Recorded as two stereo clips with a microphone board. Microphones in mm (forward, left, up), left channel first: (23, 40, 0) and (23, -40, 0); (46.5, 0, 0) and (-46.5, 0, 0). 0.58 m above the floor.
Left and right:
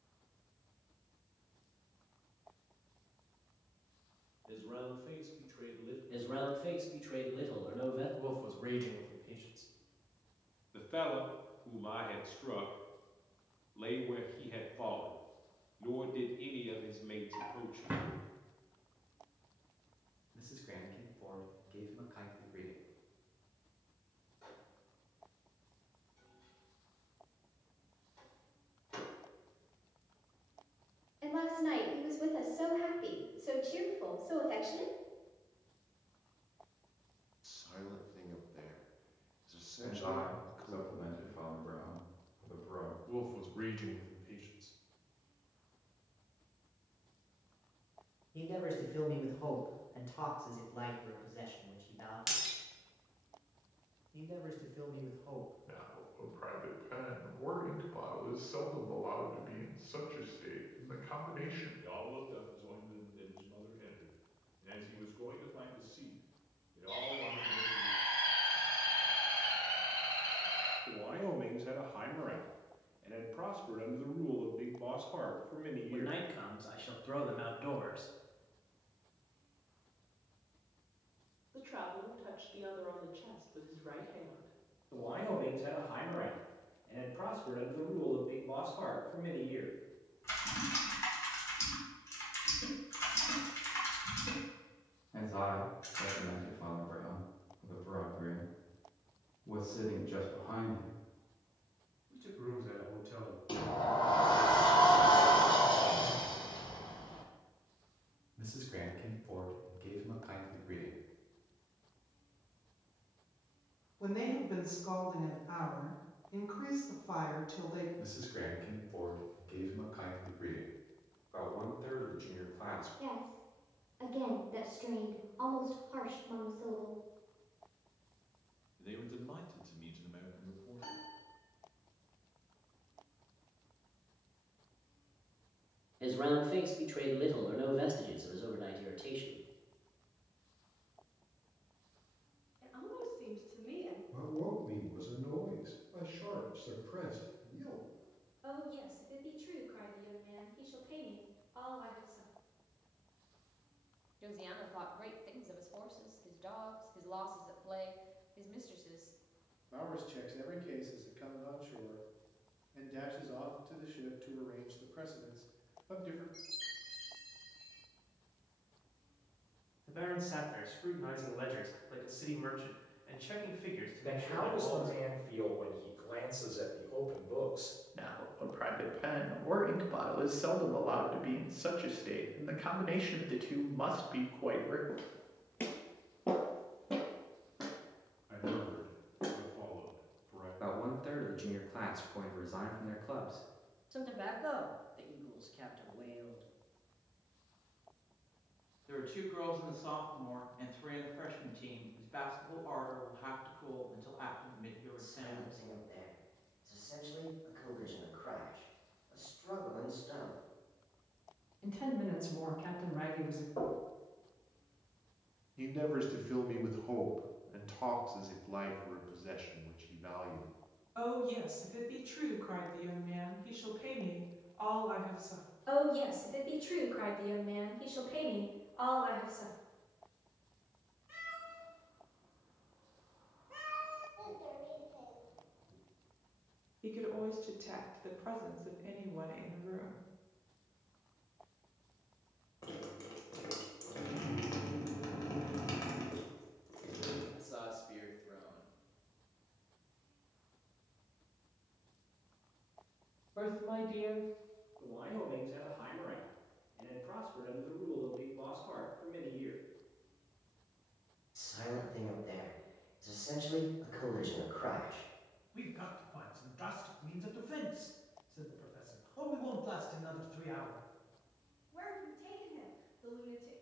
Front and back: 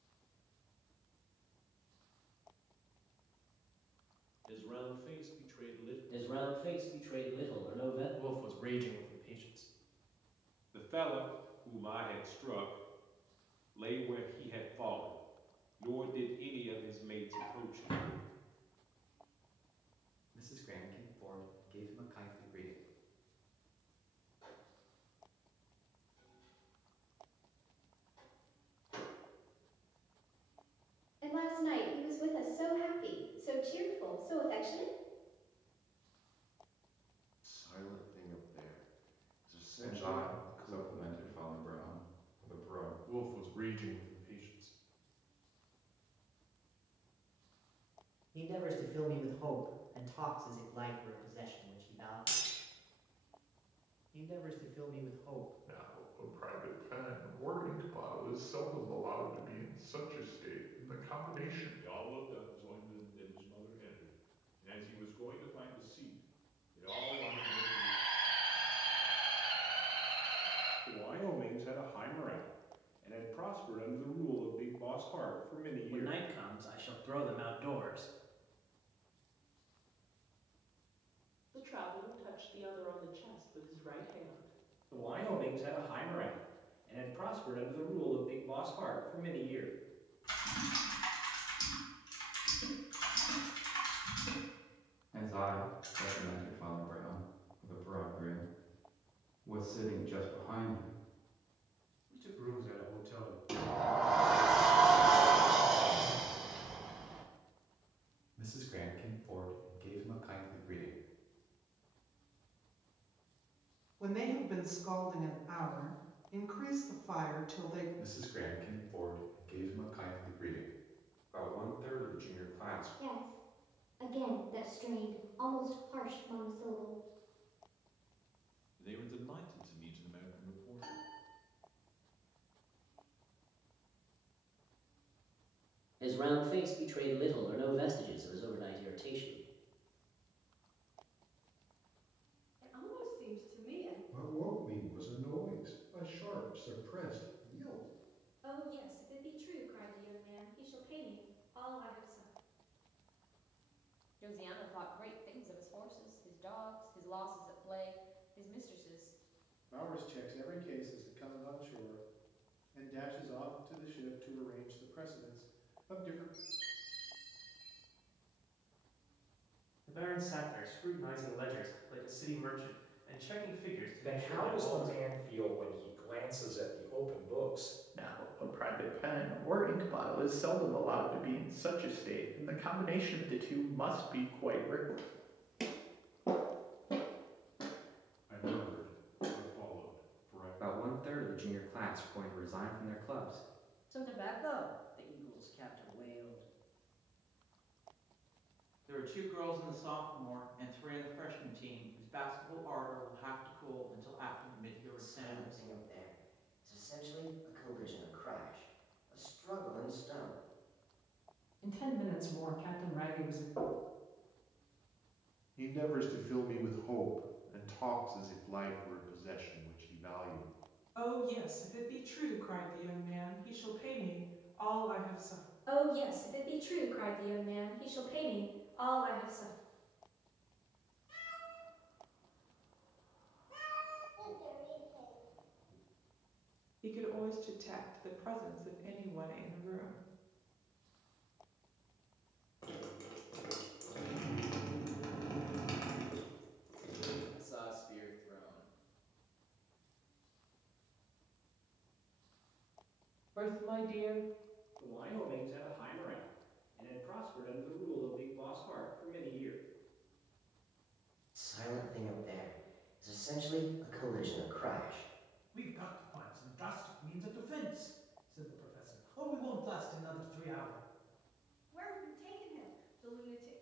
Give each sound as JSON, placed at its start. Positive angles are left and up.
{"t": 4.5, "sound": "a man speaking", "azimuth_deg": -85, "distance_m": 0.8}
{"t": 6.1, "sound": "a man speaking", "azimuth_deg": -15, "distance_m": 1.7}
{"t": 8.2, "sound": "a man speaking", "azimuth_deg": -85, "distance_m": 0.8}
{"t": 10.7, "sound": "a man speaking", "azimuth_deg": 150, "distance_m": 0.6}
{"t": 17.3, "sound": "a drawer", "azimuth_deg": -20, "distance_m": 0.5}
{"t": 20.3, "sound": "a man speaking", "azimuth_deg": -125, "distance_m": 1.0}
{"t": 24.4, "sound": "a microwave", "azimuth_deg": 10, "distance_m": 1.9}
{"t": 31.2, "sound": "a woman speaking", "azimuth_deg": -10, "distance_m": 1.9}
{"t": 37.4, "sound": "a man speaking", "azimuth_deg": -5, "distance_m": 0.6}
{"t": 39.8, "sound": "a man speaking", "azimuth_deg": 105, "distance_m": 1.6}
{"t": 43.1, "sound": "a man speaking", "azimuth_deg": 170, "distance_m": 0.8}
{"t": 48.3, "sound": "a man speaking", "azimuth_deg": 140, "distance_m": 0.9}
{"t": 52.3, "sound": "breaking glass", "azimuth_deg": -5, "distance_m": 0.8}
{"t": 54.1, "sound": "a man speaking", "azimuth_deg": -105, "distance_m": 0.8}
{"t": 55.7, "sound": "a man speaking", "azimuth_deg": 150, "distance_m": 1.0}
{"t": 61.8, "sound": "a man speaking", "azimuth_deg": -45, "distance_m": 1.0}
{"t": 66.9, "sound": "a bird", "azimuth_deg": 45, "distance_m": 1.4}
{"t": 70.9, "sound": "a man speaking", "azimuth_deg": -30, "distance_m": 0.6}
{"t": 75.9, "sound": "a man speaking", "azimuth_deg": 145, "distance_m": 0.7}
{"t": 81.5, "sound": "a woman speaking", "azimuth_deg": -140, "distance_m": 0.9}
{"t": 84.9, "sound": "a man speaking", "azimuth_deg": 95, "distance_m": 1.2}
{"t": 90.2, "sound": "typing on a keyboard", "azimuth_deg": 35, "distance_m": 0.9}
{"t": 95.1, "sound": "a man speaking", "azimuth_deg": 80, "distance_m": 1.0}
{"t": 102.1, "sound": "a man speaking", "azimuth_deg": -130, "distance_m": 1.2}
{"t": 103.5, "sound": "a sliding door", "azimuth_deg": 95, "distance_m": 0.5}
{"t": 108.4, "sound": "a man speaking", "azimuth_deg": -135, "distance_m": 1.2}
{"t": 114.0, "sound": "a woman speaking", "azimuth_deg": 100, "distance_m": 1.3}
{"t": 118.0, "sound": "a man speaking", "azimuth_deg": 70, "distance_m": 1.7}
{"t": 121.3, "sound": "a man speaking", "azimuth_deg": 60, "distance_m": 1.8}
{"t": 123.0, "sound": "a woman speaking", "azimuth_deg": -140, "distance_m": 1.0}
{"t": 128.8, "sound": "a man speaking", "azimuth_deg": 45, "distance_m": 0.6}
{"t": 130.8, "sound": "a piano", "azimuth_deg": 125, "distance_m": 1.0}
{"t": 136.0, "sound": "a man speaking", "azimuth_deg": -155, "distance_m": 0.8}
{"t": 142.6, "sound": "a woman speaking", "azimuth_deg": 170, "distance_m": 0.8}
{"t": 144.1, "sound": "a man speaking", "azimuth_deg": -125, "distance_m": 1.1}
{"t": 148.4, "sound": "a woman speaking", "azimuth_deg": -150, "distance_m": 0.9}
{"t": 154.2, "sound": "a woman speaking", "azimuth_deg": -20, "distance_m": 0.7}
{"t": 159.7, "sound": "a man speaking", "azimuth_deg": -30, "distance_m": 0.9}
{"t": 166.3, "sound": "a chime", "azimuth_deg": 0, "distance_m": 1.0}
{"t": 169.9, "sound": "a man speaking", "azimuth_deg": 20, "distance_m": 1.6}
{"t": 174.0, "sound": "a man speaking", "azimuth_deg": 90, "distance_m": 1.6}
{"t": 177.9, "sound": "a man speaking", "azimuth_deg": -160, "distance_m": 0.6}
{"t": 184.9, "sound": "footsteps", "azimuth_deg": 140, "distance_m": 0.7}
{"t": 188.3, "sound": "a man speaking", "azimuth_deg": -45, "distance_m": 1.3}
{"t": 190.6, "sound": "a man speaking", "azimuth_deg": 175, "distance_m": 0.7}
{"t": 193.9, "sound": "a man speaking", "azimuth_deg": -25, "distance_m": 0.6}
{"t": 198.9, "sound": "a woman speaking", "azimuth_deg": 145, "distance_m": 0.9}
{"t": 205.0, "sound": "a man speaking", "azimuth_deg": 75, "distance_m": 1.9}
{"t": 211.6, "sound": "a woman speaking", "azimuth_deg": 15, "distance_m": 1.4}
{"t": 213.6, "sound": "knocking", "azimuth_deg": 70, "distance_m": 1.3}
{"t": 215.6, "sound": "a man speaking", "azimuth_deg": -25, "distance_m": 0.7}
{"t": 220.9, "sound": "a woman speaking", "azimuth_deg": -25, "distance_m": 1.6}
{"t": 225.7, "sound": "a woman speaking", "azimuth_deg": 15, "distance_m": 1.7}
{"t": 231.1, "sound": "a cat meowing", "azimuth_deg": -20, "distance_m": 1.7}
{"t": 234.2, "sound": "a child speaking", "azimuth_deg": -140, "distance_m": 1.1}
{"t": 236.8, "sound": "a woman speaking", "azimuth_deg": -135, "distance_m": 0.7}
{"t": 242.6, "sound": "dripping", "azimuth_deg": 45, "distance_m": 0.7}
{"t": 247.3, "sound": "a man speaking", "azimuth_deg": -5, "distance_m": 0.9}
{"t": 253.3, "sound": "a woman speaking", "azimuth_deg": 95, "distance_m": 1.3}
{"t": 254.8, "sound": "a man speaking", "azimuth_deg": -50, "distance_m": 1.4}
{"t": 261.4, "sound": "a man speaking", "azimuth_deg": 115, "distance_m": 1.6}
{"t": 265.5, "sound": "a man speaking", "azimuth_deg": 155, "distance_m": 1.1}
{"t": 271.7, "sound": "a woman speaking", "azimuth_deg": 80, "distance_m": 1.2}